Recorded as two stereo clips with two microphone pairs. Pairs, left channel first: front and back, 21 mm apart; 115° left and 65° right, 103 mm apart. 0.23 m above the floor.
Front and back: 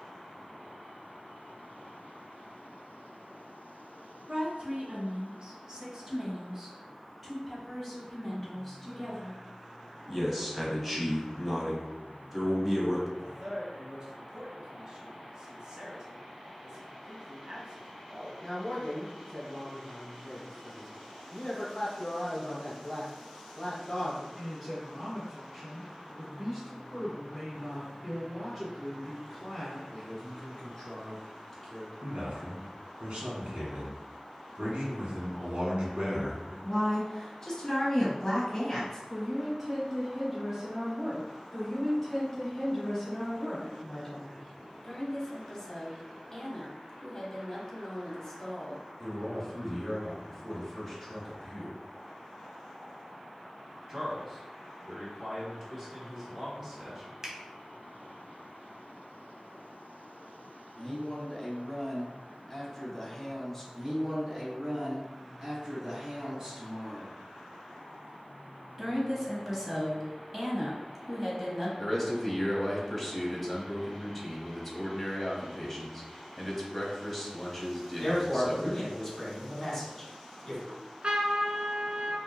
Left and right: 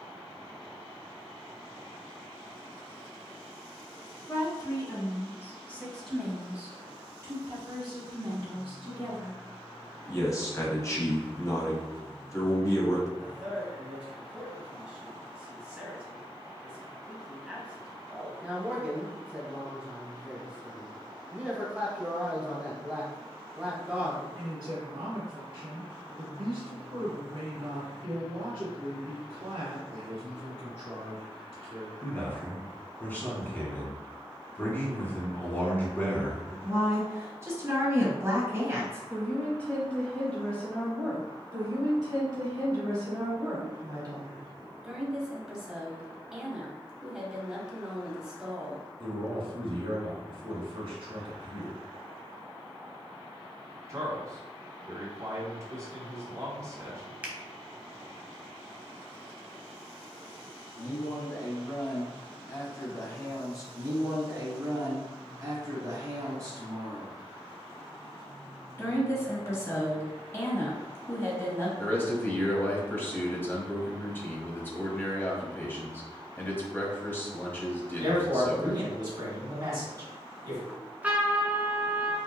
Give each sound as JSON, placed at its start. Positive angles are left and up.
{"t": 4.3, "sound": "a woman speaking", "azimuth_deg": 155, "distance_m": 1.8}
{"t": 10.1, "sound": "a man speaking", "azimuth_deg": 110, "distance_m": 1.1}
{"t": 13.2, "sound": "a man speaking", "azimuth_deg": -145, "distance_m": 1.2}
{"t": 18.4, "sound": "a man speaking", "azimuth_deg": 10, "distance_m": 1.0}
{"t": 24.3, "sound": "a man speaking", "azimuth_deg": -95, "distance_m": 1.4}
{"t": 29.9, "sound": "a man speaking", "azimuth_deg": -65, "distance_m": 2.0}
{"t": 32.0, "sound": "a man speaking", "azimuth_deg": 180, "distance_m": 1.7}
{"t": 36.6, "sound": "a woman speaking", "azimuth_deg": -30, "distance_m": 1.5}
{"t": 39.1, "sound": "a woman speaking", "azimuth_deg": 150, "distance_m": 0.9}
{"t": 41.5, "sound": "a woman speaking", "azimuth_deg": -55, "distance_m": 1.1}
{"t": 44.8, "sound": "a woman speaking", "azimuth_deg": 5, "distance_m": 1.0}
{"t": 49.0, "sound": "a man speaking", "azimuth_deg": -75, "distance_m": 1.8}
{"t": 53.9, "sound": "a man speaking", "azimuth_deg": -110, "distance_m": 2.0}
{"t": 57.2, "sound": "a finger snap", "azimuth_deg": -135, "distance_m": 0.8}
{"t": 60.8, "sound": "a man speaking", "azimuth_deg": 85, "distance_m": 1.2}
{"t": 63.7, "sound": "a man speaking", "azimuth_deg": -120, "distance_m": 2.0}
{"t": 68.8, "sound": "a woman speaking", "azimuth_deg": 120, "distance_m": 1.3}
{"t": 71.8, "sound": "a man speaking", "azimuth_deg": 100, "distance_m": 1.0}
{"t": 78.0, "sound": "a man speaking", "azimuth_deg": -70, "distance_m": 1.8}
{"t": 80.7, "sound": "a trumpet", "azimuth_deg": -145, "distance_m": 0.7}